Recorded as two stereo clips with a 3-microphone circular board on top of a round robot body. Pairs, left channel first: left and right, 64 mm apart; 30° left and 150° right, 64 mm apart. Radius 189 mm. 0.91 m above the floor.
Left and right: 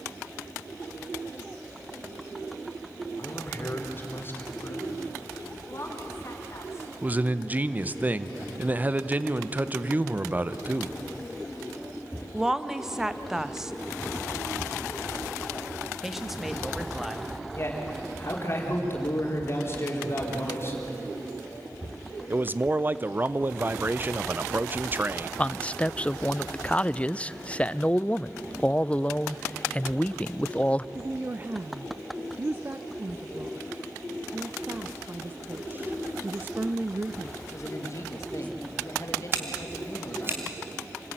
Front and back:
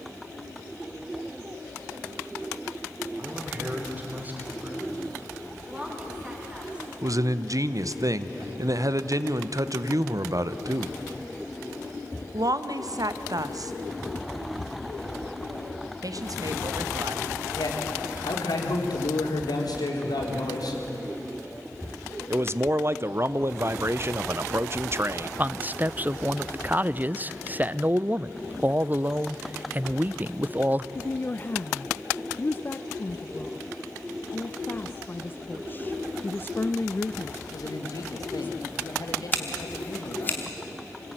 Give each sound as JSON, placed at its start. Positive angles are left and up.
{"t": 3.2, "sound": "a man speaking", "azimuth_deg": 145, "distance_m": 3.5}
{"t": 5.7, "sound": "a woman speaking", "azimuth_deg": 140, "distance_m": 4.0}
{"t": 7.0, "sound": "a man speaking", "azimuth_deg": -150, "distance_m": 1.0}
{"t": 12.3, "sound": "a woman speaking", "azimuth_deg": -170, "distance_m": 1.0}
{"t": 16.0, "sound": "a man speaking", "azimuth_deg": -175, "distance_m": 1.8}
{"t": 17.6, "sound": "a man speaking", "azimuth_deg": 40, "distance_m": 4.0}
{"t": 22.3, "sound": "a man speaking", "azimuth_deg": -130, "distance_m": 0.8}
{"t": 25.4, "sound": "a man speaking", "azimuth_deg": 160, "distance_m": 0.6}
{"t": 30.9, "sound": "a woman speaking", "azimuth_deg": -30, "distance_m": 0.5}
{"t": 37.5, "sound": "a man speaking", "azimuth_deg": 50, "distance_m": 2.0}
{"t": 39.3, "sound": "scissors", "azimuth_deg": -30, "distance_m": 0.6}